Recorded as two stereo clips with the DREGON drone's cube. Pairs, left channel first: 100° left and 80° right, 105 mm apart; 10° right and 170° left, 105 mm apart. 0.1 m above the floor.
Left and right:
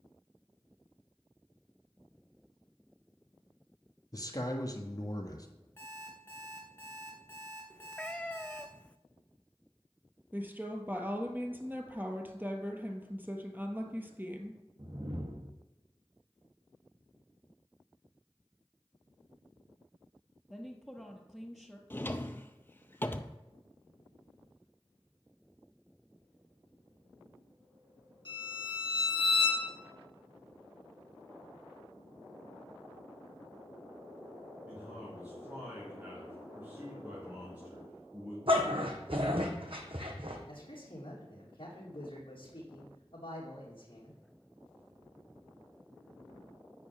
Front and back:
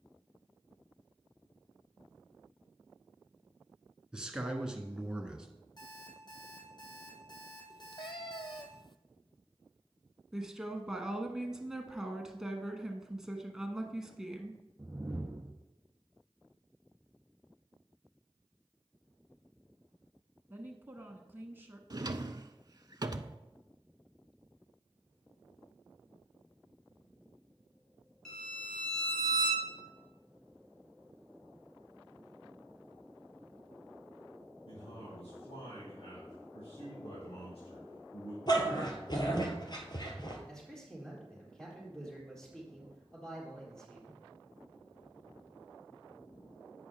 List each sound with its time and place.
4.1 s a man speaking: 90° left, 1.3 m
5.8 s an alarm clock: 35° left, 3 m
7.7 s a cat meowing: 20° left, 0.5 m
10.3 s a woman speaking: 115° right, 1.2 m
14.8 s a whoosh: 120° right, 1.1 m
20.5 s a woman speaking: 165° right, 1.1 m
21.9 s a drawer: 155° left, 0.5 m
28.2 s a violin: 75° left, 3.5 m
34.6 s a man speaking: 5° right, 4.5 m
38.5 s a dog barking: 55° right, 1.6 m
40.5 s a man speaking: 75° left, 3.5 m